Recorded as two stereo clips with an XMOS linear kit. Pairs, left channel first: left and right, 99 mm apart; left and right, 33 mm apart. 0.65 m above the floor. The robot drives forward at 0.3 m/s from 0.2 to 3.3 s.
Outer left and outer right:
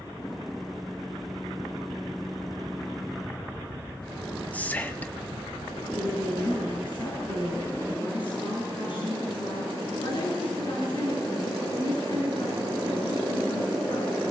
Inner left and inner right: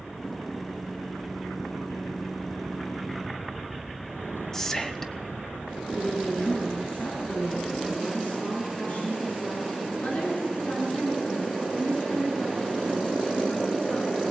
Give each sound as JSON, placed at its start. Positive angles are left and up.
{"t": 4.5, "sound": "whispering", "side_deg": 15, "distance_m": 1.4}
{"t": 5.9, "sound": "a woman speaking", "side_deg": 55, "distance_m": 7.0}
{"t": 10.0, "sound": "a woman speaking", "side_deg": 50, "distance_m": 8.0}